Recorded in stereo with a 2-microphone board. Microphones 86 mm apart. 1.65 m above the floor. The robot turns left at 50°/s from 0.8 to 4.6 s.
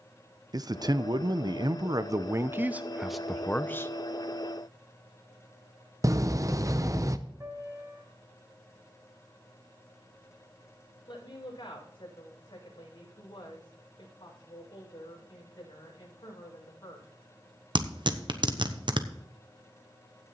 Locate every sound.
0.5 s a man speaking: 60° right, 0.7 m; by 3.9 s 140° left, 0.7 m
6.0 s a door slam: 40° right (ahead or behind), 0.7 m
7.4 s a piano: 35° right (ahead or behind), 3.5 m
11.1 s a woman speaking: 55° left (ahead or behind), 7 m
17.8 s tearing paper: 60° right (ahead or behind), 1.1 m